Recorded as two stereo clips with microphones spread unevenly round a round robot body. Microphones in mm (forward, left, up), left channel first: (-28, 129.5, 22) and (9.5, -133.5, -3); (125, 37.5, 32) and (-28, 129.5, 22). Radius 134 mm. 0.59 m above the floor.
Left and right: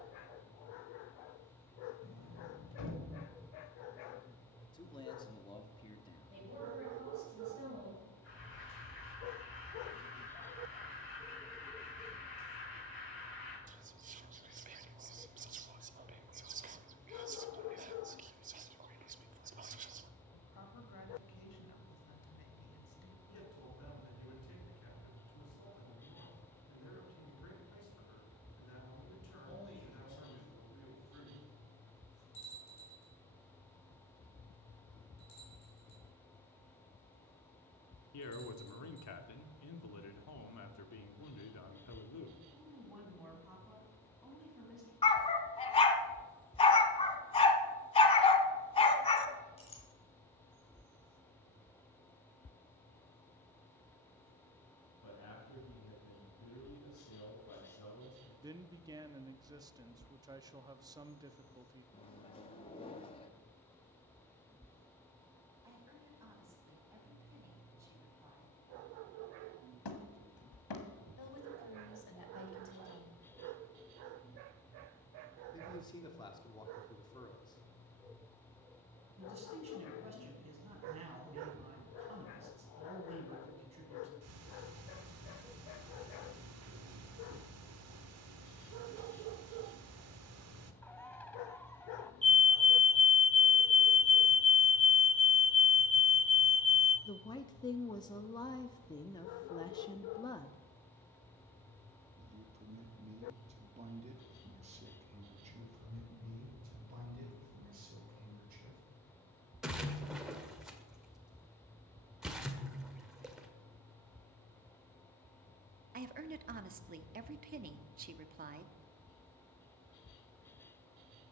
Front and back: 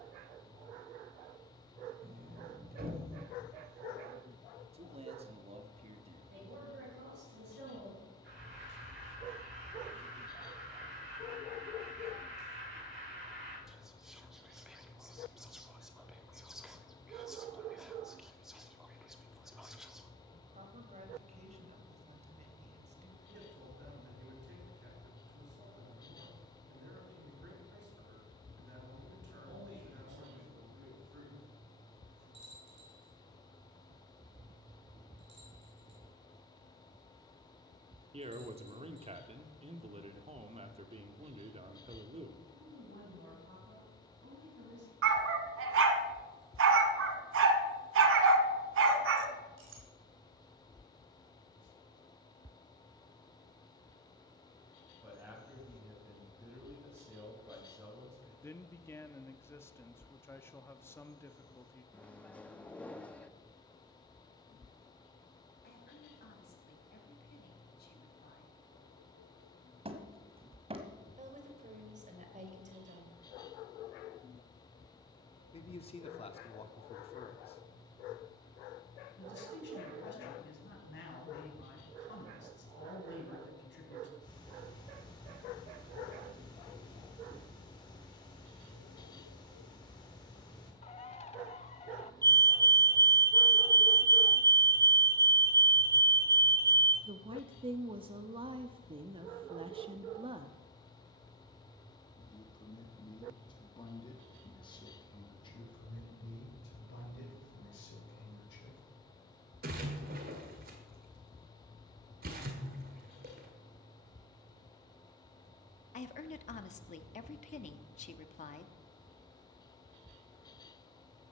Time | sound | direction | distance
2.0 | a sliding door | 120° left | 3 m
4.6 | a man speaking | 170° left | 1.4 m
6.3 | a woman speaking | 155° left | 7.5 m
8.2 | an alarm | 140° left | 7.5 m
13.7 | whispering | 125° right | 0.8 m
20.3 | a woman speaking | 100° left | 3 m
23.3 | a man speaking | 130° left | 7 m
29.4 | a man speaking | 170° right | 8.5 m
32.3 | a bell | 135° left | 8 m
38.1 | a man speaking | 100° left | 1.5 m
42.5 | a woman speaking | 170° right | 5.5 m
45.0 | a dog barking | 170° left | 1.3 m
49.6 | a clink | 165° left | 4 m
55.0 | a man speaking | 65° left | 4 m
58.4 | a man speaking | 90° right | 0.5 m
61.9 | a microwave | 50° left | 0.8 m
65.6 | a woman speaking | straight ahead | 4.5 m
69.8 | hammering | 90° left | 1.8 m
71.2 | a woman speaking | 105° left | 3 m
75.5 | a man speaking | 25° left | 1.2 m
79.2 | a man speaking | 15° right | 4.5 m
84.2 | ticking | 105° right | 1.2 m
90.8 | a bird | 20° left | 0.6 m
92.2 | a fire alarm | 170° right | 1.9 m
97.1 | a woman speaking | 170° left | 0.7 m
102.2 | a man speaking | 75° right | 1.1 m
105.4 | a man speaking | 25° right | 3.5 m
109.6 | a splash | 165° right | 1.5 m
115.9 | a woman speaking | 55° right | 0.8 m